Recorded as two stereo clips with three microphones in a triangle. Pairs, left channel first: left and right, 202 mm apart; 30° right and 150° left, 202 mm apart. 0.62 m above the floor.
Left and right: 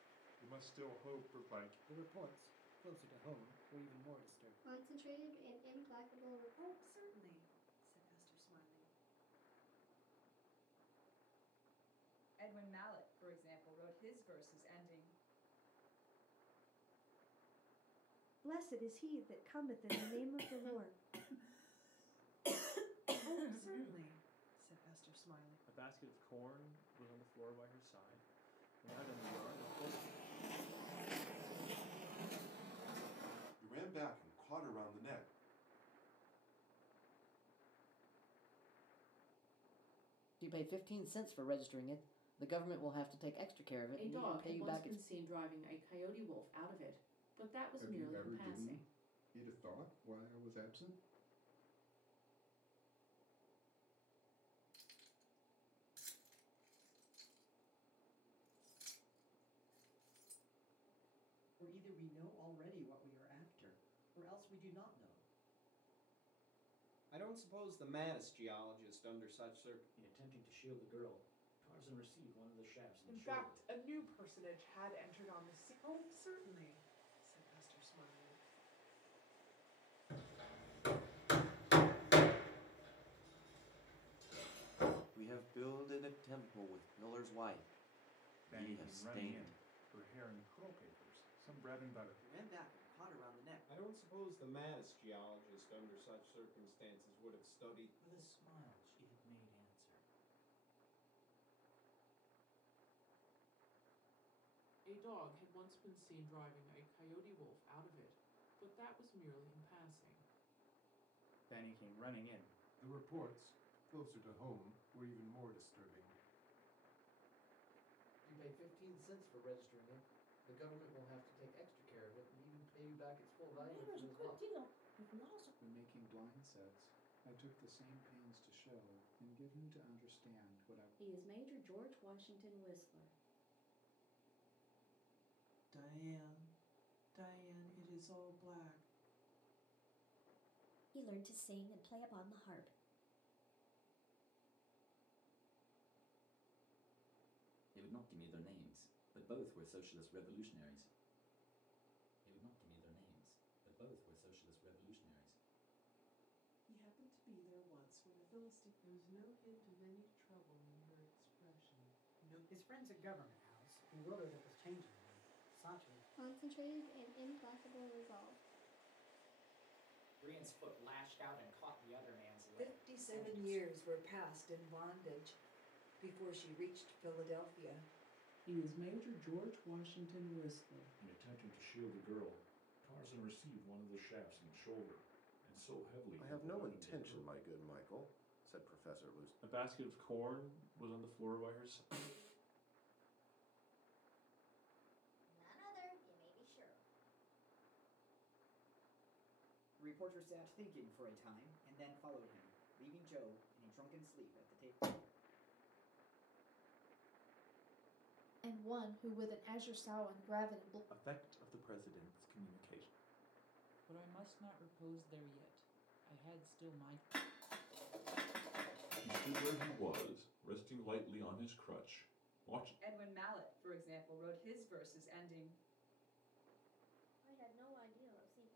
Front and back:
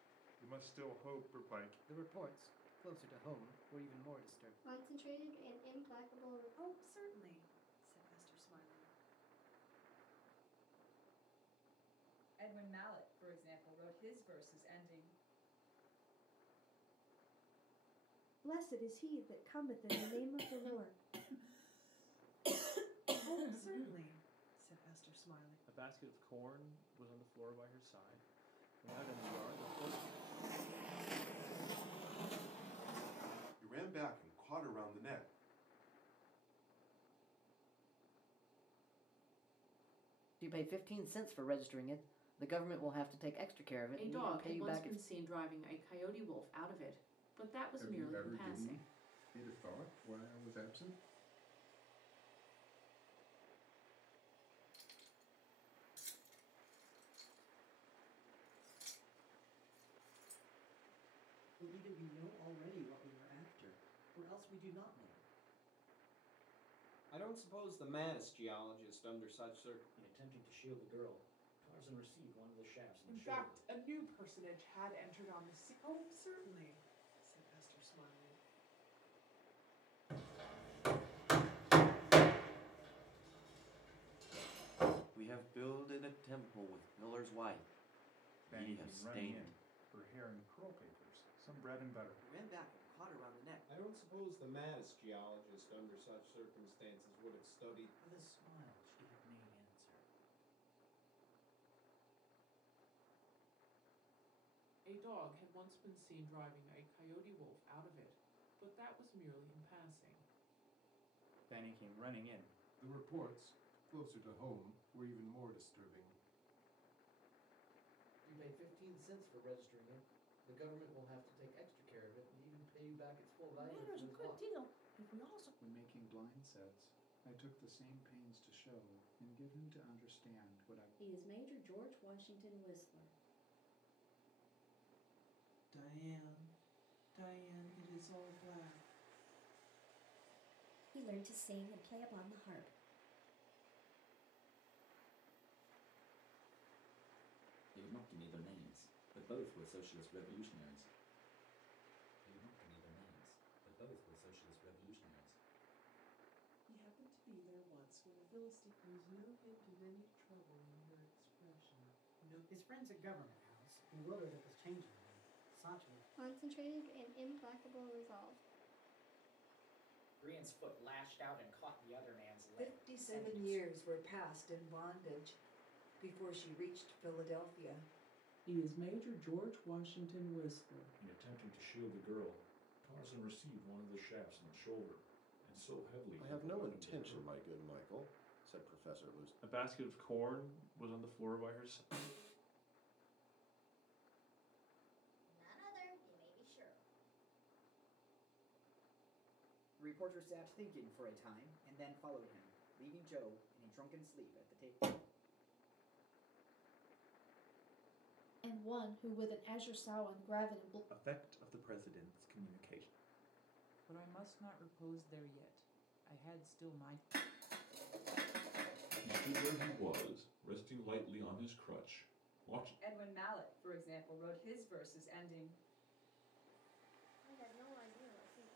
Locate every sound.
0.4 s a man speaking: 135° right, 0.9 m
1.9 s a man speaking: 115° right, 0.7 m
4.6 s a woman speaking: 70° right, 1.6 m
6.6 s a woman speaking: 120° right, 1.3 m
12.4 s a woman speaking: 125° left, 3 m
18.4 s a woman speaking: 10° right, 0.6 m
19.9 s a cough: 155° left, 0.9 m
23.2 s a woman speaking: 40° right, 0.9 m
25.7 s a man speaking: 125° left, 0.5 m
28.9 s footsteps: 95° left, 1.5 m; by 33.5 s 80° right, 1.5 m
33.6 s a man speaking: 75° left, 1.3 m
40.4 s a man speaking: 45° left, 0.6 m
44.0 s a woman speaking: 120° right, 1.7 m
47.8 s a man speaking: 100° right, 1.1 m
54.7 s keys jangling: 80° right, 2.5 m
61.6 s a man speaking: 130° left, 2.5 m
67.1 s a man speaking: 85° right, 0.9 m
70.0 s a man speaking: 150° left, 1.7 m
73.1 s a woman speaking: 125° left, 1.7 m
75.8 s a woman speaking: 75° right, 1.5 m
80.1 s hammering: 60° left, 0.8 m
85.2 s a man speaking: 40° left, 0.7 m
88.5 s a man speaking: 155° right, 0.9 m
92.2 s a man speaking: 150° right, 0.8 m
93.7 s a man speaking: 135° left, 3 m
98.0 s a man speaking: 145° left, 3 m
104.8 s a woman speaking: 150° left, 1.9 m
111.5 s a man speaking: 125° left, 0.7 m
112.8 s a man speaking: 155° right, 1.5 m
118.2 s a man speaking: 115° left, 3 m
123.6 s a man speaking: 120° right, 0.9 m
125.6 s a man speaking: 85° right, 1.3 m
131.0 s a woman speaking: 10° right, 0.9 m
135.7 s a woman speaking: 20° right, 1.6 m
140.9 s a woman speaking: 145° left, 0.8 m
147.8 s a man speaking: 25° right, 1.0 m
152.2 s a man speaking: 45° right, 2.5 m
156.7 s a woman speaking: 165° left, 1.2 m
158.8 s a woman speaking: 125° left, 2.5 m
162.5 s a man speaking: 125° left, 1.6 m
166.2 s a woman speaking: 70° left, 0.6 m
170.2 s a man speaking: 45° right, 2.5 m
172.6 s a woman speaking: 50° right, 1.8 m
178.5 s a woman speaking: 70° right, 1.3 m
181.0 s a man speaking: 130° left, 3 m
186.2 s a man speaking: 155° left, 0.6 m
189.4 s a man speaking: 110° right, 1.0 m
191.9 s a snare drum: 55° right, 1.3 m
195.3 s a woman speaking: 140° left, 2 m
199.8 s a man speaking: 130° right, 0.9 m
204.8 s a door slam: 145° left, 0.5 m
208.4 s a woman speaking: 40° right, 0.7 m
210.9 s a man speaking: 150° left, 0.7 m
213.9 s a woman speaking: 85° right, 0.6 m
217.1 s dishes clattering: 175° left, 0.7 m
219.0 s a man speaking: 135° left, 3 m
222.8 s a woman speaking: 65° right, 2.0 m
227.2 s a woman speaking: 85° right, 2.0 m